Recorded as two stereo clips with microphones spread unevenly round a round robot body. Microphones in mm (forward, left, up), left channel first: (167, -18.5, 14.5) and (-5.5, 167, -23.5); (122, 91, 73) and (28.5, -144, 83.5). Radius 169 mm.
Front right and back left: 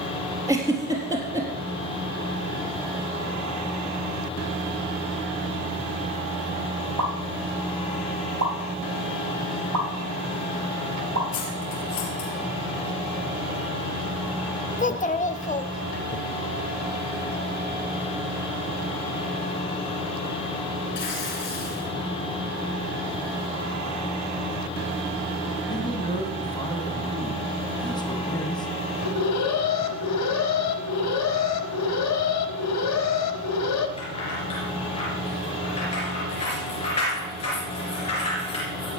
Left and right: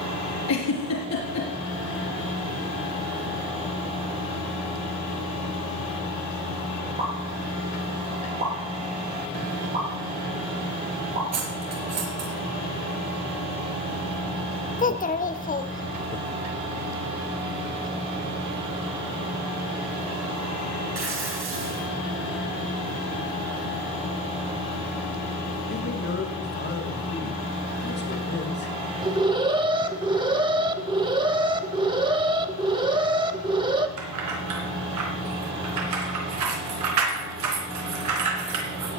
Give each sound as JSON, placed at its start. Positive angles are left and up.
{"t": 0.5, "sound": "a giggle", "azimuth_deg": 55, "distance_m": 4.0}
{"t": 7.0, "sound": "a pop", "azimuth_deg": 180, "distance_m": 2.5}
{"t": 11.3, "sound": "cutlery clinking", "azimuth_deg": -90, "distance_m": 3.5}
{"t": 14.8, "sound": "a child speaking", "azimuth_deg": 15, "distance_m": 0.8}
{"t": 20.9, "sound": "tearing paper", "azimuth_deg": -75, "distance_m": 7.5}
{"t": 25.7, "sound": "a man speaking", "azimuth_deg": 30, "distance_m": 2.5}
{"t": 29.0, "sound": "an alarm", "azimuth_deg": -40, "distance_m": 1.4}
{"t": 34.0, "sound": "keys jangling", "azimuth_deg": -120, "distance_m": 3.0}